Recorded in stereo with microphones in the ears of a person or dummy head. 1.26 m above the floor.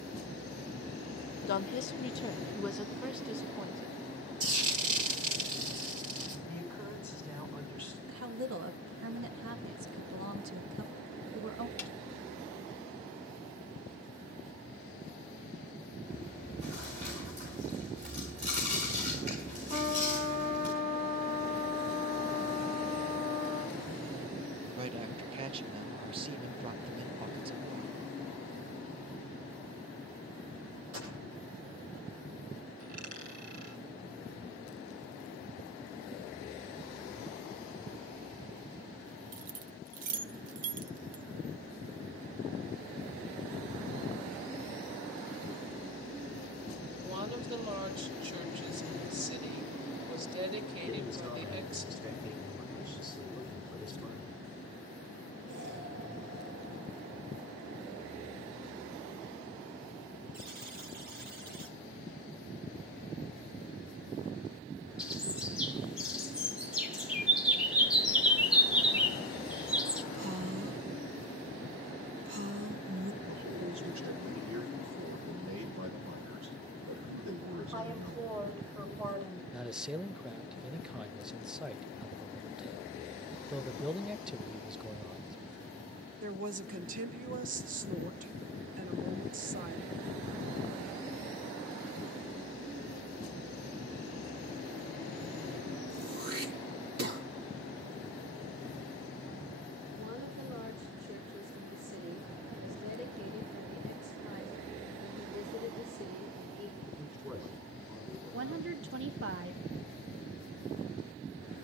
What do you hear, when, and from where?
1.4 s a woman speaking: 60° left (ahead or behind), 0.7 m; by 4.0 s 20° right (ahead or behind), 1.3 m
4.4 s frying: 55° right (ahead or behind), 4 m
6.5 s a man speaking: 25° right (ahead or behind), 5.5 m
8.1 s a woman speaking: 85° right, 1.6 m
11.8 s a snare drum: 15° left (ahead or behind), 1.0 m
16.1 s chewing: 35° right (ahead or behind), 8.5 m
19.7 s a trumpet: 45° right (ahead or behind), 3.5 m
24.8 s a man speaking: 35° right (ahead or behind), 0.6 m
30.9 s a gunshot: 80° right, 9.5 m
32.8 s a dropped coin: 60° right (ahead or behind), 6.5 m
39.3 s keys jangling: 50° right (ahead or behind), 0.6 m
47.0 s a woman speaking: 35° right (ahead or behind), 3 m
50.9 s a man speaking: 15° right (ahead or behind), 10 m
55.5 s an explosion: 70° right (ahead or behind), 1.7 m
60.3 s a buzzer: 55° right (ahead or behind), 1.6 m
65.0 s a bird: 10° right (ahead or behind), 1.3 m
70.1 s a woman speaking: 65° right (ahead or behind), 1.6 m
73.2 s a man speaking: 90° right, 9.5 m
77.7 s a woman speaking: 20° right (ahead or behind), 5.5 m
79.5 s a man speaking: 10° right (ahead or behind), 0.6 m
86.2 s a woman speaking: 50° right (ahead or behind), 1.0 m
95.9 s throat clearing: 60° right (ahead or behind), 4 m
99.9 s a woman speaking: 75° right (ahead or behind), 2.5 m
106.9 s a man speaking: 10° right (ahead or behind), 5 m
108.3 s a woman speaking: 65° right (ahead or behind), 0.7 m